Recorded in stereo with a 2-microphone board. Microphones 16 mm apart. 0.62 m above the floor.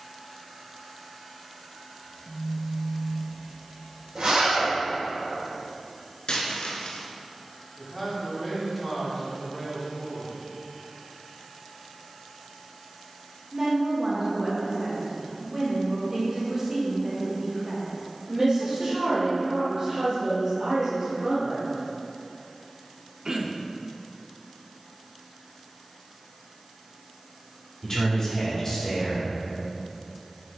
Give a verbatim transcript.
The path remains marked and the rails moved. Men will wonder who at the test, women will think they were seeing their baby friend. Missus Charlie Cox's husband is Isaac's brother. He turned his head to stare.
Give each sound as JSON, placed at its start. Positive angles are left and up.
{"t": 2.1, "sound": "a phone buzzing", "side_deg": -45, "distance_m": 1.2}
{"t": 4.2, "sound": "a zipper", "side_deg": -65, "distance_m": 2.5}
{"t": 6.3, "sound": "a dropped coin", "side_deg": 65, "distance_m": 1.3}
{"t": 7.8, "sound": "a man speaking", "side_deg": 5, "distance_m": 1.7}
{"t": 13.5, "sound": "a woman speaking", "side_deg": -25, "distance_m": 2.0}
{"t": 18.3, "sound": "a woman speaking", "side_deg": -55, "distance_m": 1.7}
{"t": 23.2, "sound": "throat clearing", "side_deg": -30, "distance_m": 0.6}
{"t": 27.8, "sound": "a man speaking", "side_deg": 20, "distance_m": 1.8}